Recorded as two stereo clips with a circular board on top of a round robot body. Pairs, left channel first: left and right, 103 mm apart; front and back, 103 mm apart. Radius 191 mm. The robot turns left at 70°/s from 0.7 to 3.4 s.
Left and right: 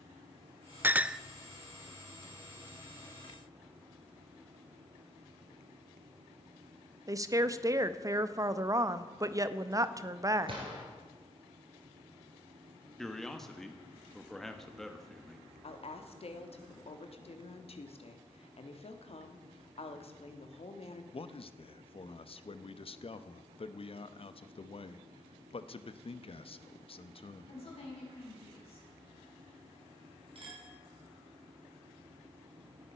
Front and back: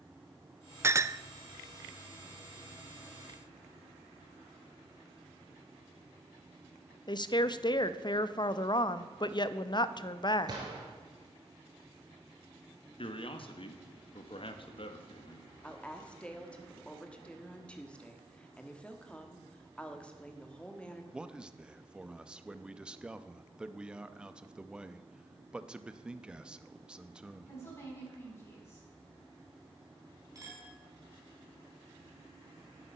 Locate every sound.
0.8 s a clink: 140° right, 0.6 m; by 1.2 s 170° right, 0.6 m
7.1 s a woman speaking: 35° right, 0.8 m
10.5 s a gunshot: 130° right, 3 m
13.0 s a man speaking: 5° left, 1.6 m
15.6 s a woman speaking: 80° left, 1.6 m
21.1 s a man speaking: 100° left, 0.9 m
27.5 s a woman speaking: 65° left, 5.5 m
30.4 s a clink: 125° right, 4 m